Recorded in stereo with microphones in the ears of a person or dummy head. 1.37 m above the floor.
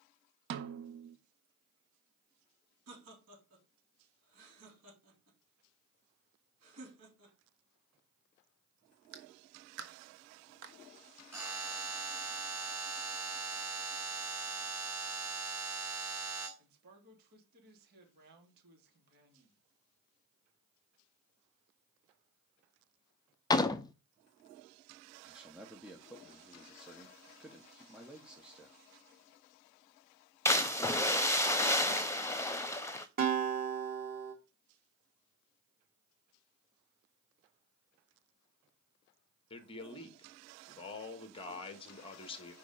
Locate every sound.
0.5 s a snare drum: 60° right (ahead or behind), 0.6 m
2.9 s laughter: 80° right, 4 m
9.1 s a clap: 65° right (ahead or behind), 1.2 m
11.3 s a buzzer: 15° right (ahead or behind), 1.5 m
16.6 s a man speaking: 55° right (ahead or behind), 2.5 m
23.5 s a door slam: 15° left (ahead or behind), 0.6 m
25.2 s a man speaking: 5° right (ahead or behind), 1.0 m
30.4 s a splash: 15° left (ahead or behind), 0.6 m
33.2 s a guitar: 50° right (ahead or behind), 1.4 m
39.5 s a man speaking: 30° left (ahead or behind), 1.6 m